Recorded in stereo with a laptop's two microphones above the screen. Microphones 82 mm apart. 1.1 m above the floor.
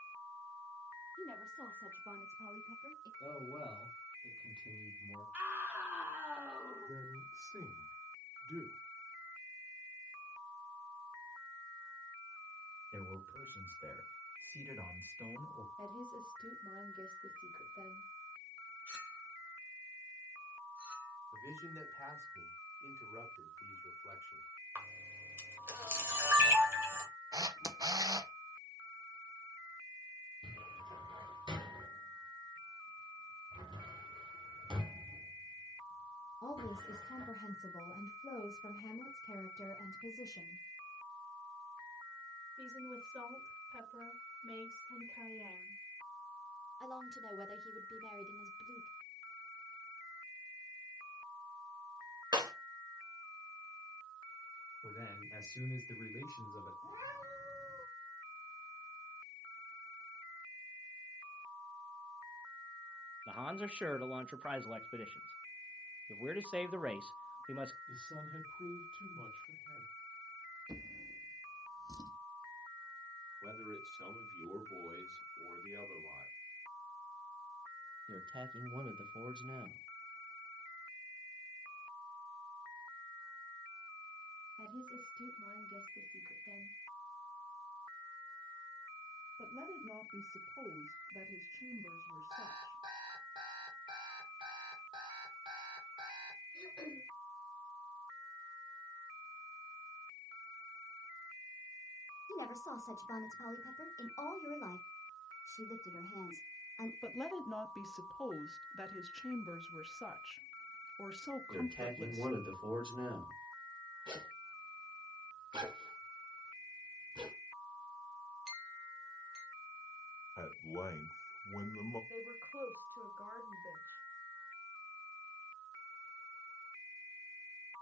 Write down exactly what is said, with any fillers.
You never saw such bonus, Polly Pepper. Oh, well, it continued more. Ow! Then sing. Do. There were persons there, seated on stone or... And his astute mind guessed the secret then. A vision that passed me interrupted these reflections. All this is comprehensible and flows from Hamlet's character and position. Season with salt, pepper, mace, and cayenne. I long to know whether he would be married in his blue... For then, as soon as the relations of it... The Hans are sure to launch reprisal expeditions. If we're to save the race, we must... The sun had proved too much for him. Whether it's some of your boys or the other lot. They're attacking one of the fords now. Had his astute mind guessed the secret then? But let it not be supposed that his chambers were such. You never saw such bonnets, Polly Pepper, in all your life. She lifted her hands. Un- but let it not be supposed that his chambers were such, or so comfortless. They're attacking one of the fords now. At length, when the mo- They were close to a garden bench.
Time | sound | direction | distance
1.2 | a woman speaking | 5° left (ahead or behind) | 1.0 m
3.2 | a man speaking | 80° left | 1.8 m
5.3 | a scream | 20° right (ahead or behind) | 1.2 m
6.9 | a man speaking | 40° right (ahead or behind) | 2 m
12.9 | a man speaking | 25° right (ahead or behind) | 1.9 m
15.8 | a woman speaking | 70° right (ahead or behind) | 2.5 m
18.9 | a clink | 20° right (ahead or behind) | 1.9 m
21.3 | a man speaking | 35° right (ahead or behind) | 2 m
24.8 | a camera shutter | 25° right (ahead or behind) | 2 m
27.3 | a camera shutter | 50° right (ahead or behind) | 0.5 m
30.4 | a cupboard door | 80° right | 2 m
36.4 | a woman speaking | 45° left (ahead or behind) | 0.9 m
42.6 | a woman speaking | 35° right (ahead or behind) | 2.5 m
46.8 | a woman speaking | centre (ahead or behind) | 1.1 m
52.3 | breaking glass | 60° right (ahead or behind) | 1.8 m
54.8 | a man speaking | 35° left (ahead or behind) | 1.5 m
56.8 | a cat meowing | 45° right (ahead or behind) | 1.4 m
63.3 | a man speaking | 15° right (ahead or behind) | 0.7 m
67.9 | a woman speaking | 10° left (ahead or behind) | 1.4 m
70.7 | a drawer | 50° right (ahead or behind) | 0.7 m
73.4 | a man speaking | 40° right (ahead or behind) | 2.5 m
78.1 | a man speaking | 75° right (ahead or behind) | 0.8 m
84.6 | a woman speaking | 70° right (ahead or behind) | 3 m
89.4 | a woman speaking | 40° right (ahead or behind) | 0.7 m
92.3 | an alarm clock | 75° right (ahead or behind) | 1.8 m
96.5 | throat clearing | 20° left (ahead or behind) | 1.9 m
102.3 | a woman speaking | 40° left (ahead or behind) | 0.9 m
107.0 | a woman speaking | 5° left (ahead or behind) | 0.8 m
111.5 | a man speaking | 65° right (ahead or behind) | 2.5 m
114.1 | a zipper | 65° right (ahead or behind) | 2 m
118.5 | a clink | centre (ahead or behind) | 1.5 m
120.4 | a man speaking | 40° left (ahead or behind) | 0.9 m
122.1 | a woman speaking | 20° right (ahead or behind) | 1.0 m